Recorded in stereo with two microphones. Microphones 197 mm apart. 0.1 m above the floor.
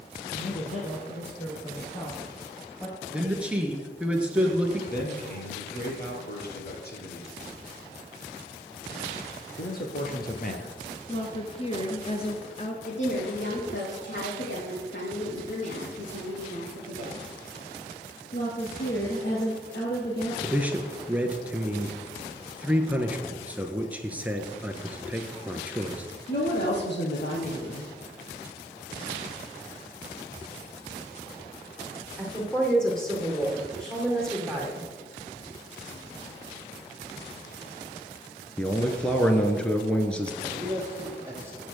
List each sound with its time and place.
0.3 s a man speaking: 45° left (ahead or behind), 1.8 m; by 3.0 s 10° left (ahead or behind), 4.5 m
3.1 s a man speaking: 5° right (ahead or behind), 1.8 m
4.9 s a man speaking: 55° left (ahead or behind), 2.5 m
9.6 s a man speaking: 50° left (ahead or behind), 1.6 m
11.1 s a woman speaking: 30° left (ahead or behind), 1.4 m
12.8 s a woman speaking: 70° left (ahead or behind), 5 m
18.3 s a woman speaking: 55° left (ahead or behind), 2.5 m
20.4 s a man speaking: 10° right (ahead or behind), 1.2 m
26.3 s a woman speaking: 60° left (ahead or behind), 3 m
32.2 s a woman speaking: 5° left (ahead or behind), 4.5 m
38.6 s a man speaking: 5° left (ahead or behind), 1.2 m
40.4 s a man speaking: 15° right (ahead or behind), 5 m